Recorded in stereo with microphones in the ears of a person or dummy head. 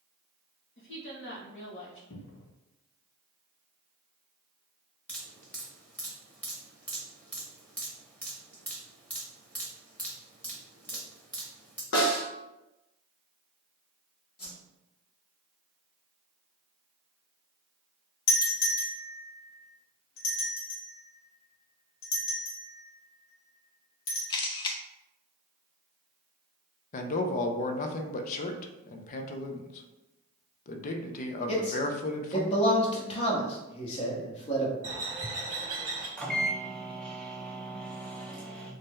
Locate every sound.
0.8 s a woman speaking: 65° left (ahead or behind), 1.4 m
2.1 s a cupboard door: 70° left (ahead or behind), 0.7 m
5.1 s dripping: 10° left (ahead or behind), 0.8 m
11.9 s a snare drum: 70° left (ahead or behind), 0.9 m
14.4 s a whoosh: 30° left (ahead or behind), 1.4 m
18.3 s a doorbell: 75° left (ahead or behind), 1.5 m
24.3 s a camera shutter: 25° left (ahead or behind), 0.5 m
26.9 s a man speaking: 45° left (ahead or behind), 0.6 m
31.5 s a man speaking: 30° left (ahead or behind), 1.1 m
34.8 s a bird: 20° right (ahead or behind), 1.5 m
36.2 s a microwave: centre (ahead or behind), 0.7 m